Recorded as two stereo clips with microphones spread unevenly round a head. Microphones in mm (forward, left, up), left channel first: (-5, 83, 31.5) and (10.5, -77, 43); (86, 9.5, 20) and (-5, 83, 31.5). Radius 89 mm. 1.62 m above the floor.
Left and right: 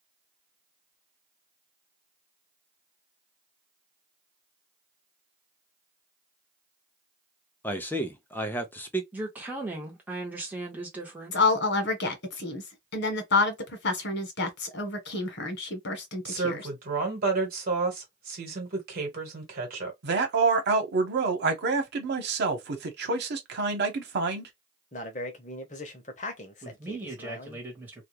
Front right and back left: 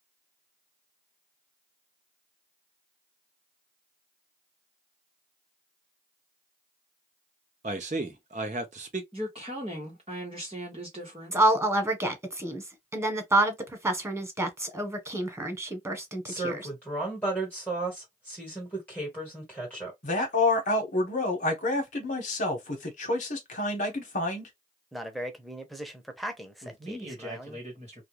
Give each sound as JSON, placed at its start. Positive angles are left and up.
{"t": 7.6, "sound": "a man speaking", "azimuth_deg": 175, "distance_m": 0.5}
{"t": 9.1, "sound": "a woman speaking", "azimuth_deg": -165, "distance_m": 1.1}
{"t": 11.3, "sound": "a woman speaking", "azimuth_deg": 75, "distance_m": 1.1}
{"t": 16.2, "sound": "a woman speaking", "azimuth_deg": -120, "distance_m": 1.3}
{"t": 20.0, "sound": "a man speaking", "azimuth_deg": -60, "distance_m": 1.0}
{"t": 24.9, "sound": "a man speaking", "azimuth_deg": 55, "distance_m": 0.8}
{"t": 26.6, "sound": "a man speaking", "azimuth_deg": -165, "distance_m": 1.2}